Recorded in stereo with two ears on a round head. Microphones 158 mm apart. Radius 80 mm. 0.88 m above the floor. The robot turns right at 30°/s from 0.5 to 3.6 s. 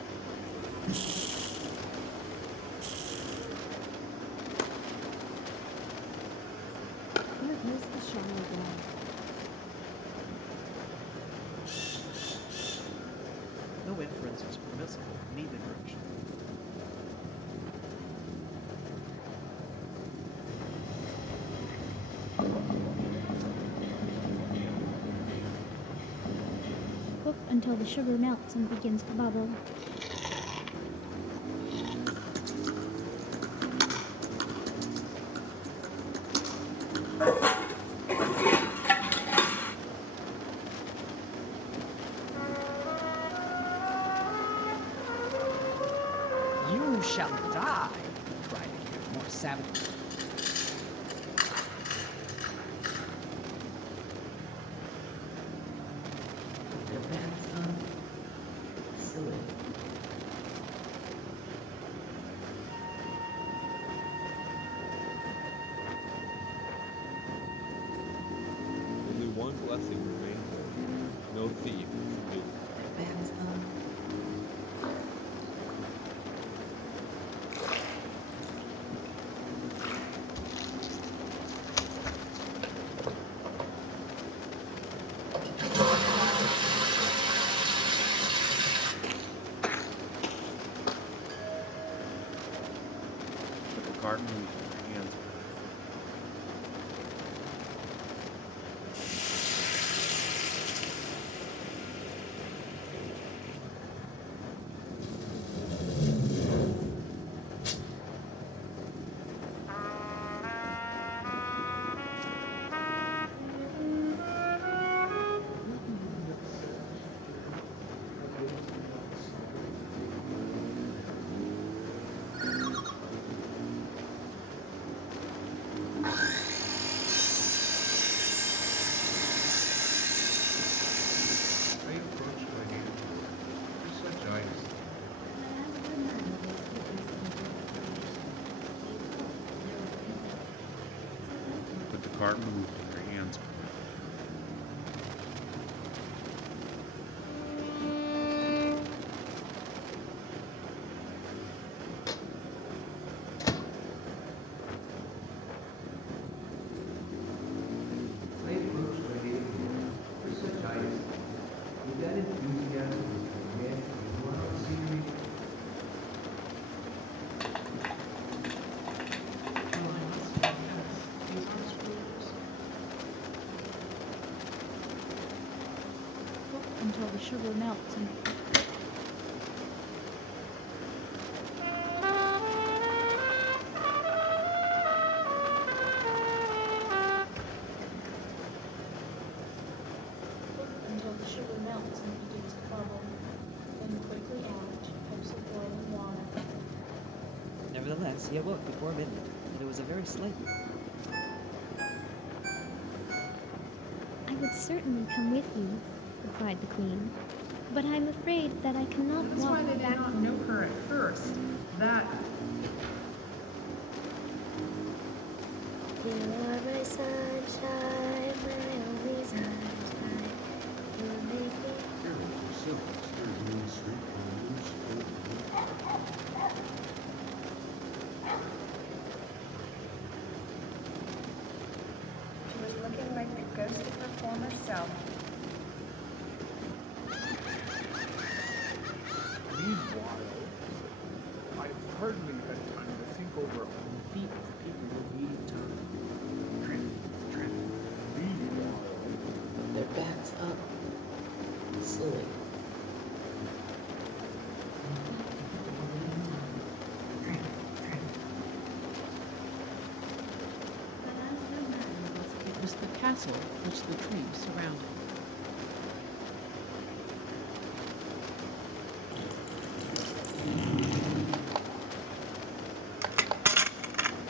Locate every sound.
0.9 s a snare drum: 15° right (ahead or behind), 1.8 m; by 1.1 s 10° right (ahead or behind), 1.8 m
4.6 s chopping: 50° left (ahead or behind), 3 m
7.4 s a woman speaking: 50° left (ahead or behind), 0.5 m
11.7 s a drill: 45° left (ahead or behind), 10 m
13.8 s a man speaking: 5° left (ahead or behind), 0.9 m
20.5 s knocking: 55° left (ahead or behind), 7 m
27.2 s a woman speaking: 45° left (ahead or behind), 0.5 m
29.8 s chewing: centre (ahead or behind), 3 m
32.1 s typing on a keyboard: 70° right (ahead or behind), 5.5 m
37.2 s dishes clattering: 10° left (ahead or behind), 0.6 m
42.3 s a trumpet: 25° left (ahead or behind), 4 m
46.6 s a man speaking: 5° left (ahead or behind), 0.7 m
49.7 s cutlery clinking: 55° left (ahead or behind), 6.5 m
56.7 s a woman speaking: 10° right (ahead or behind), 10 m
62.7 s a flute: 55° right (ahead or behind), 9.5 m
69.0 s a man speaking: 40° left (ahead or behind), 0.6 m
72.6 s a woman speaking: 60° right (ahead or behind), 8 m
74.7 s a splash: 15° left (ahead or behind), 8 m
80.3 s sawing: 20° left (ahead or behind), 0.6 m
82.6 s a toilet flushing: 30° right (ahead or behind), 3 m
89.0 s footsteps: 45° right (ahead or behind), 1.1 m; by 91.0 s 60° left (ahead or behind), 2.5 m
91.3 s a chime: 60° right (ahead or behind), 5 m
93.8 s a man speaking: 10° left (ahead or behind), 1.1 m
98.9 s frying: 45° left (ahead or behind), 1.7 m
105.0 s tape being pulled: 70° left (ahead or behind), 2.5 m
109.7 s a trumpet: 15° left (ahead or behind), 1.6 m
113.4 s a flute: 80° right, 2 m
115.5 s a man speaking: 80° left, 9.5 m
122.3 s a ringtone: 25° right (ahead or behind), 1.6 m
126.0 s sawing: 15° right (ahead or behind), 1.7 m
131.8 s a man speaking: 80° right, 4.5 m
135.4 s a woman speaking: 45° right (ahead or behind), 7.5 m
141.9 s a man speaking: 70° left (ahead or behind), 1.2 m
147.2 s a violin: 55° left (ahead or behind), 1.4 m
152.1 s a microwave: 20° left (ahead or behind), 0.5 m
158.4 s a man speaking: 25° right (ahead or behind), 9.5 m
164.1 s a phone buzzing: 50° left (ahead or behind), 6.5 m
167.4 s a rattle: 5° left (ahead or behind), 1.3 m
169.7 s a woman speaking: 80° left, 8.5 m
176.5 s a woman speaking: centre (ahead or behind), 1.0 m
178.2 s a door slam: 65° left (ahead or behind), 1.4 m
181.6 s a trumpet: 30° right (ahead or behind), 0.8 m
187.3 s a squeak: 15° right (ahead or behind), 5 m
190.6 s a woman speaking: 25° right (ahead or behind), 3.5 m
196.4 s a snare drum: centre (ahead or behind), 4 m
197.7 s a man speaking: 35° right (ahead or behind), 1.1 m
200.4 s a ringtone: 80° right, 2 m
204.3 s a woman speaking: 40° left (ahead or behind), 0.5 m
209.2 s a woman speaking: 80° left, 4.5 m
212.6 s a whoosh: 55° right (ahead or behind), 3 m
215.8 s singing: 15° right (ahead or behind), 0.8 m
222.0 s a man speaking: 70° right (ahead or behind), 3 m
225.5 s a dog barking: 45° left (ahead or behind), 2.5 m
232.5 s a woman speaking: 10° left (ahead or behind), 4.5 m
237.1 s laughter: 60° left (ahead or behind), 2.5 m
239.5 s a man speaking: 20° right (ahead or behind), 1.2 m
243.8 s a man speaking: 65° right (ahead or behind), 2.0 m
248.1 s a man speaking: 55° left (ahead or behind), 1.6 m
249.6 s a woman speaking: 30° right (ahead or behind), 3.5 m
254.8 s a man speaking: 15° right (ahead or behind), 7 m
261.0 s a woman speaking: 70° left (ahead or behind), 7.5 m
262.4 s a woman speaking: 70° right (ahead or behind), 0.8 m
269.1 s dripping: 35° left (ahead or behind), 8 m
271.3 s an alarm clock: 30° right (ahead or behind), 1.6 m
273.0 s crushing: 15° right (ahead or behind), 1.0 m